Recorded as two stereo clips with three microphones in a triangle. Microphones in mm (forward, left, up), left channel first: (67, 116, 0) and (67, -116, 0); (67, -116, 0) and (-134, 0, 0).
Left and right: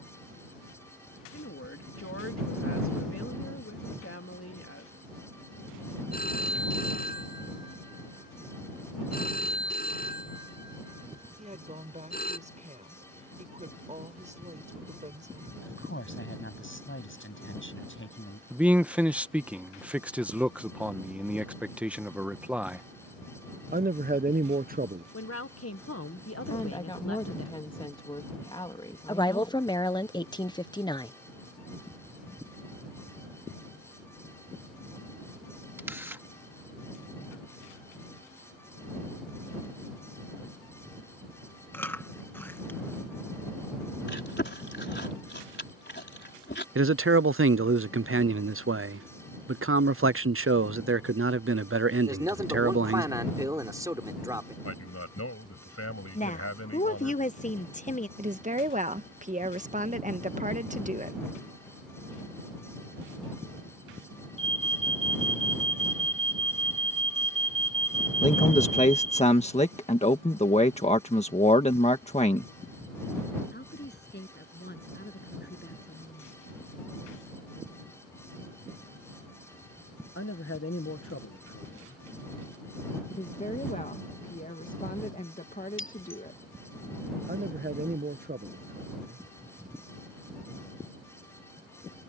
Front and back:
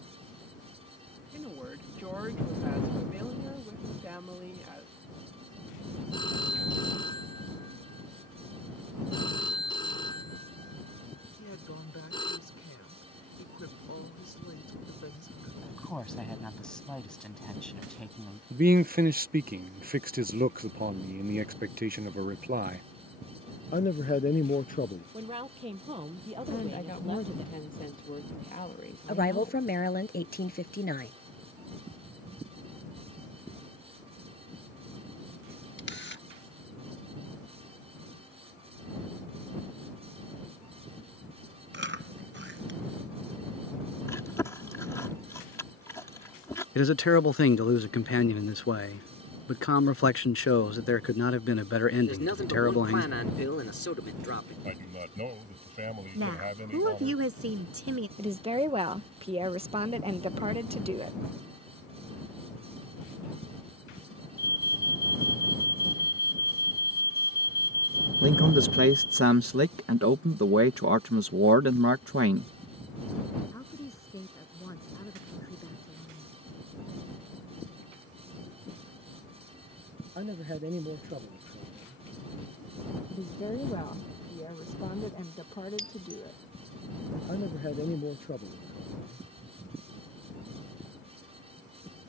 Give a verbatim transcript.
In a word, George was as familiar with the family as he had gone back to his camp, equipped all his lights with the benzene. Of course, I had not the slightest intention of taking them. The being finished speaking and fixed his looks upon me in the expectation of a reply. I never had any more trouble. When Ralph came home, the other and I got more than ten cents worth of calories. Arrival from Maryland, eighteen fifty-nine. It is a terrible thing to lose a companion in this way, but calm reflection shows that there could not have been a better ending to the terrible anxiety. I do not know that the family now, have any who of you has seen Timmy? It is very well. Pierre responded and departed to do it. Lincoln displaced Sam Slick and opened the way to Artemus Ward and Mark Twain. How could he escape at once out of the country back to London? I never had any more trouble with Twain. It is very well. Pierre responded and departed to do it. I never had any more trouble with Twain.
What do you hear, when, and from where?
1.3 s a woman speaking: 70° left
6.1 s a phone ringing: 40° left
11.4 s a woman speaking: 30° right
15.6 s a woman speaking: 55° left
18.5 s a man speaking: 175° right
23.7 s a man speaking: 65° right
25.1 s a woman speaking: 85° left
26.5 s a woman speaking: 20° left
29.1 s a woman speaking: 15° left
35.8 s a camera shutter: 10° right
41.7 s chewing: 170° left
44.1 s chewing: 50° left
46.8 s a man speaking: 60° right
52.1 s a man speaking: 15° right
54.6 s a man speaking: 95° left
56.1 s a woman speaking: 145° left
58.2 s a woman speaking: 145° right
64.4 s an alarm: 70° right
68.2 s a man speaking: 150° left
73.5 s a woman speaking: 45° left
80.2 s a man speaking: 105° left
83.1 s a woman speaking: 35° left
85.8 s breaking glass: 120° left
87.3 s a man speaking: 65° right